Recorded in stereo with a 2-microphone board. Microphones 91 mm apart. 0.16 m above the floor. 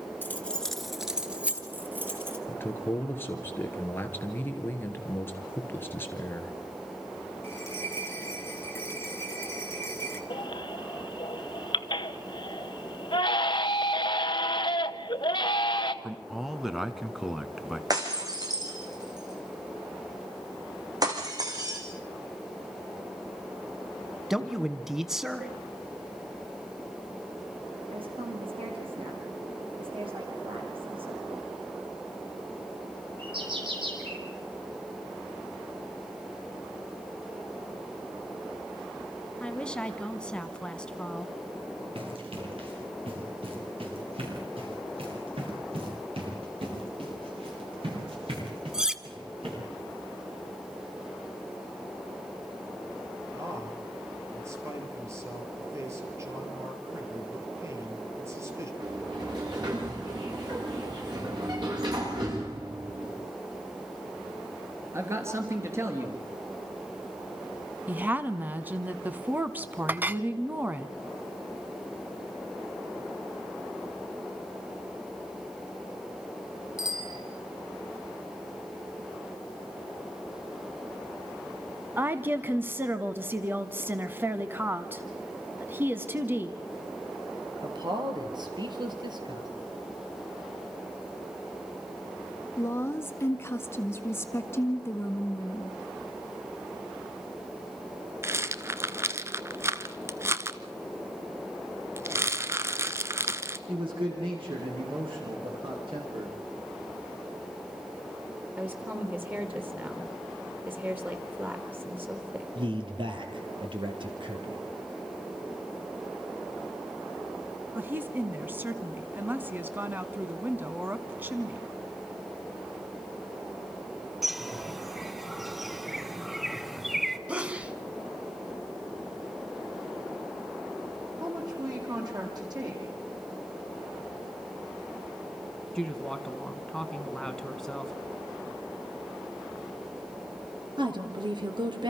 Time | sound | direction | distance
0.2 | keys jangling | 20° left (ahead or behind) | 1.1 m
2.5 | a man speaking | 25° left (ahead or behind) | 2.5 m
7.4 | a bell | 30° left (ahead or behind) | 2.5 m
10.3 | a baby crying | 60° left (ahead or behind) | 1.0 m
16.0 | a man speaking | 5° right (ahead or behind) | 1.5 m
17.9 | breaking glass | 45° right (ahead or behind) | 4 m
24.3 | a man speaking | 5° right (ahead or behind) | 1.3 m
27.9 | a woman speaking | 80° right | 7.5 m
33.2 | a bird | 70° right (ahead or behind) | 5.5 m
39.4 | a woman speaking | 10° left (ahead or behind) | 1.4 m
42.0 | running footsteps | 85° right | 7 m
48.7 | cutlery clinking | 10° right (ahead or behind) | 0.9 m
53.3 | a man speaking | 30° right (ahead or behind) | 4 m
58.8 | a sliding door | 55° right (ahead or behind) | 9 m
64.9 | a man speaking | 30° right (ahead or behind) | 3 m
67.9 | a woman speaking | 20° right (ahead or behind) | 1.3 m
69.9 | a clink | 20° right (ahead or behind) | 0.7 m
76.8 | a bicycle bell | 60° right (ahead or behind) | 4.5 m
82.0 | a woman speaking | 25° right (ahead or behind) | 1.1 m
87.6 | a man speaking | 55° right (ahead or behind) | 3 m
92.6 | a woman speaking | 25° left (ahead or behind) | 1.4 m
98.2 | a rattle | 30° right (ahead or behind) | 0.9 m
103.7 | a man speaking | 70° right (ahead or behind) | 9 m
108.6 | a woman speaking | 20° right (ahead or behind) | 3 m
112.5 | a man speaking | 65° right (ahead or behind) | 3.5 m
117.8 | a woman speaking | 20° right (ahead or behind) | 1.2 m
124.2 | a bird | 5° right (ahead or behind) | 0.8 m
127.3 | a sneeze | 15° right (ahead or behind) | 1.3 m
131.2 | a woman speaking | 45° right (ahead or behind) | 7 m
135.8 | a woman speaking | 5° left (ahead or behind) | 1.4 m
140.8 | a woman speaking | 60° right (ahead or behind) | 3 m